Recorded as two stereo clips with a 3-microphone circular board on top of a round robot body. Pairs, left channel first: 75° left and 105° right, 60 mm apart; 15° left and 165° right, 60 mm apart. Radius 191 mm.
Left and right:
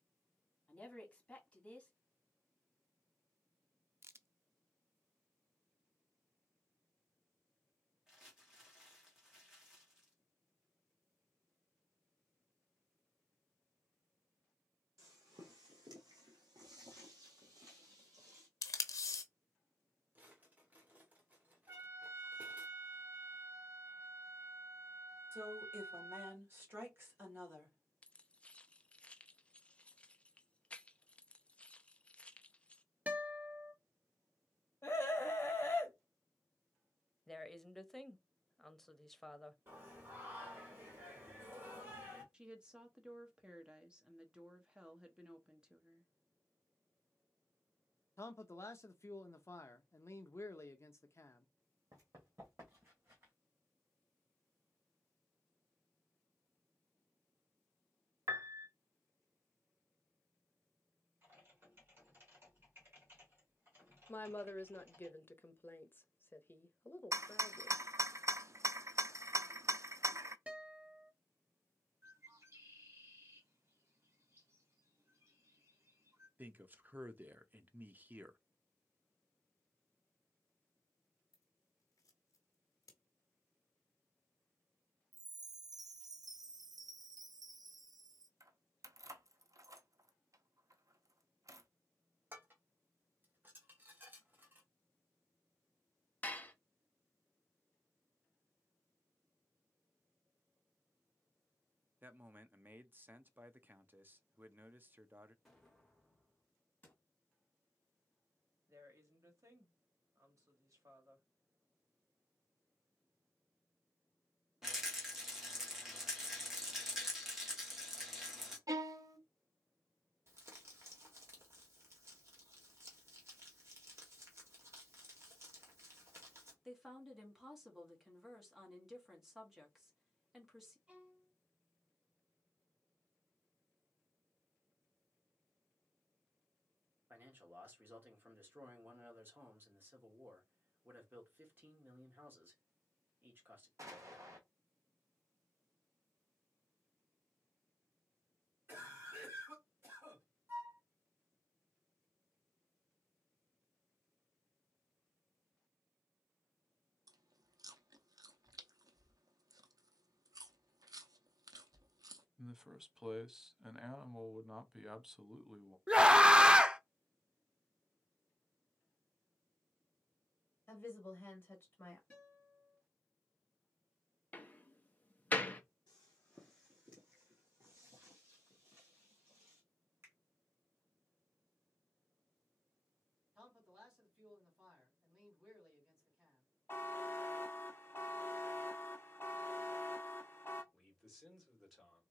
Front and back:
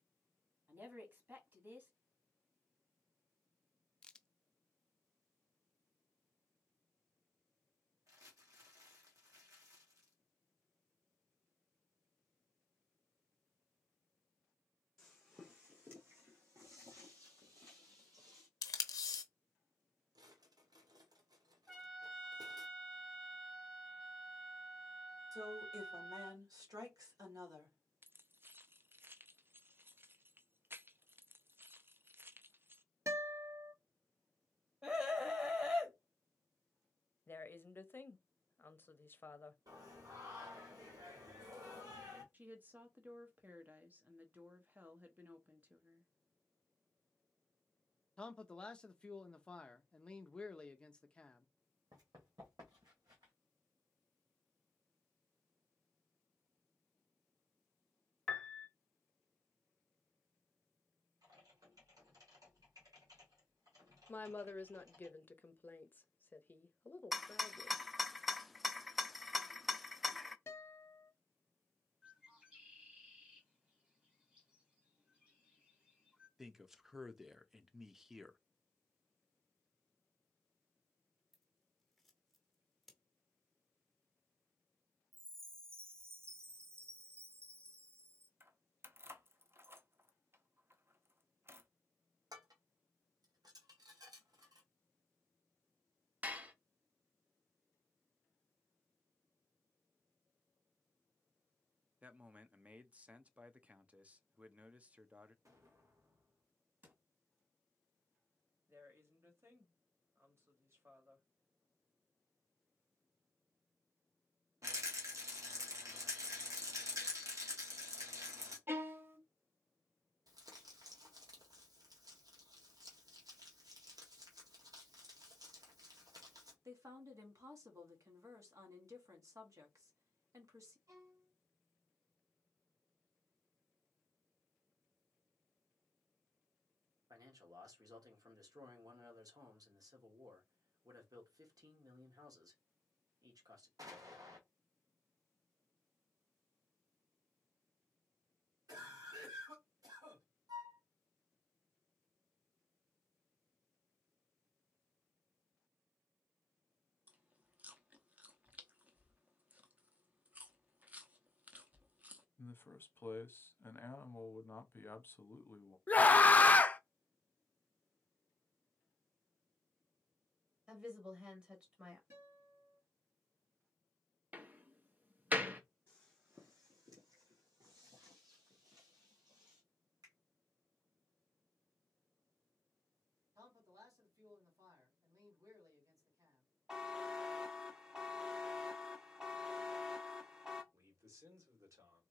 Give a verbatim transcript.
I never expected this. So if a man strikes another, there isn't a thing, answered his father. She had sought the door of paradise, and the door of hell had been opened to her. Tom put the last of the fuel in the fire and leaned wearily against the cab. My mother is not given to complaints, said he, a little sadly. Think of her there and me here. That moment, a maid sent by the Countess, who had noticed her daughter... There isn't a thing, answered his father. They found it impossible to converse on indifferent subjects, and proceeded. Financial loss resulting from destroying one another's homes in the Civil War would have built fifteen million houses, each costing... In the first place, an animal would not be absolutely... A visible hand touched my... Tom put the last of the fuel in the fire and leaned wearily against the cab. Leave the sins of the Tom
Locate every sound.
0.7 s a woman speaking: 145° left, 2 m
4.0 s a crack: 60° right, 0.5 m
8.1 s crumpling: 175° left, 2.5 m
15.0 s footsteps: 65° right, 0.8 m; by 18.5 s 145° right, 1.9 m
18.6 s tape being pulled: 40° left, 0.6 m
20.1 s a drawer: 170° right, 0.8 m
21.7 s a trumpet: 85° right, 1.5 m
25.3 s a woman speaking: 155° right, 3 m
28.0 s keys jangling: 145° left, 0.5 m
33.1 s a guitar: 160° right, 0.9 m
34.8 s a scream: 130° left, 1.5 m
37.3 s a woman speaking: 5° right, 0.9 m
39.7 s singing: 160° right, 3 m
42.3 s a woman speaking: 165° right, 1.1 m
48.2 s a man speaking: 85° left, 0.8 m
51.9 s running footsteps: 145° right, 1.9 m; by 53.3 s 155° right, 2.5 m
58.3 s a piano: 65° right, 0.5 m
61.2 s typing on a keyboard: 155° right, 3 m
64.1 s a woman speaking: 50° left, 1.0 m
67.1 s a rattle: 75° right, 0.6 m
70.5 s a guitar: 35° right, 0.6 m
72.0 s a bird: 95° right, 1.8 m
76.4 s a man speaking: 85° right, 0.8 m
81.3 s scissors: 105° left, 1.0 m
85.1 s a chime: 115° right, 0.5 m
88.4 s keys jangling: 120° right, 0.8 m
92.3 s dishes clattering: 165° right, 1.6 m
96.2 s dishes clattering: 135° left, 0.9 m
102.0 s a man speaking: 120° right, 0.8 m
105.5 s an explosion: 160° left, 1.7 m
106.8 s a drawer: 140° left, 1.8 m
108.7 s a woman speaking: 125° right, 1.9 m
114.6 s a rattle: 170° left, 2.0 m
118.7 s a violin: 115° right, 0.8 m
120.3 s crumpling: 150° right, 1.7 m
126.7 s a woman speaking: 170° left, 2.0 m
130.9 s a violin: 170° right, 1.5 m
137.1 s a man speaking: 160° right, 1.8 m
143.8 s an explosion: 140° right, 1.3 m
148.7 s a cough: 155° right, 3 m
150.5 s a flute: 160° right, 1.1 m
157.1 s chewing: 100° right, 0.7 m
162.4 s a man speaking: 25° right, 0.9 m
165.9 s a scream: 35° right, 0.7 m
170.7 s a woman speaking: 135° left, 1.8 m
172.1 s a guitar: 150° left, 2.5 m
174.3 s a door slam: 135° left, 0.9 m
175.9 s footsteps: 70° left, 0.6 m; by 179.6 s 155° right, 2.5 m
180.0 s a finger snap: 155° right, 3 m
183.3 s a man speaking: 175° left, 3 m
186.7 s a buzzer: 120° left, 1.1 m
190.7 s a man speaking: 165° left, 2.5 m